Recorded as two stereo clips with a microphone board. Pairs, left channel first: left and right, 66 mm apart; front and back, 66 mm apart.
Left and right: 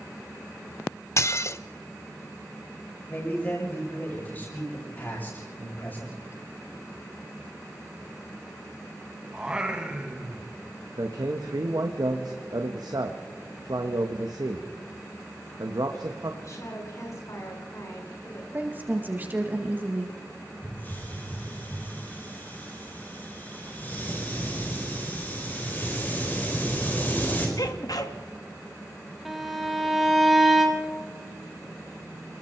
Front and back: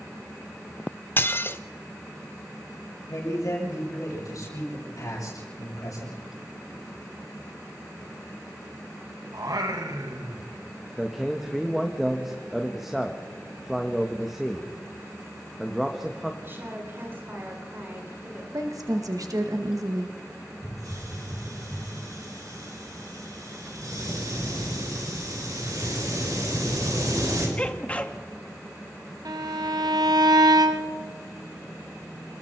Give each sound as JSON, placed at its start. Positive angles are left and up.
{"t": 1.2, "sound": "dishes clattering", "azimuth_deg": 50, "distance_m": 0.8}
{"t": 3.1, "sound": "a man speaking", "azimuth_deg": 35, "distance_m": 8.5}
{"t": 9.3, "sound": "singing", "azimuth_deg": -165, "distance_m": 2.0}
{"t": 11.0, "sound": "a man speaking", "azimuth_deg": -95, "distance_m": 1.4}
{"t": 16.4, "sound": "a woman speaking", "azimuth_deg": 125, "distance_m": 6.0}
{"t": 18.5, "sound": "a woman speaking", "azimuth_deg": -150, "distance_m": 1.8}
{"t": 20.6, "sound": "a hiss", "azimuth_deg": 150, "distance_m": 4.5}
{"t": 27.6, "sound": "a sneeze", "azimuth_deg": 70, "distance_m": 2.0}
{"t": 29.2, "sound": "a violin", "azimuth_deg": -175, "distance_m": 2.0}